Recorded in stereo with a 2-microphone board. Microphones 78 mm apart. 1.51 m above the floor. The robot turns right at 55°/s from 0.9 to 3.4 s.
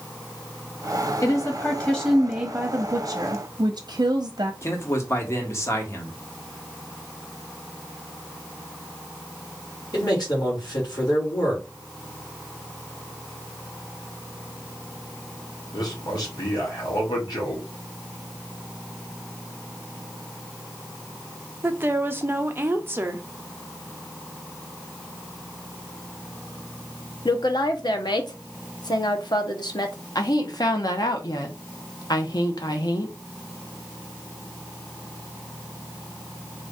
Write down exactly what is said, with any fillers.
It is a partition made by the butcher, which kills that... Kenneth was by then beside him. It makes them unfit for their work. This must be a hell of a joke. But there was no answer. Look alive there, mate, sang out Father de Smet. I hain't found that out yet. I hain't, I hain't.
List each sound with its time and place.
1.2 s a woman speaking: 145° left, 0.6 m; by 4.5 s 95° right, 0.6 m
4.6 s a man speaking: 35° left (ahead or behind), 1.3 m
9.9 s a man speaking: 60° left (ahead or behind), 2.5 m
15.7 s a man speaking: 60° left (ahead or behind), 2.5 m
21.6 s a woman speaking: 30° right (ahead or behind), 0.7 m
27.2 s a woman speaking: 70° left (ahead or behind), 0.9 m
30.1 s a woman speaking: 60° left (ahead or behind), 0.9 m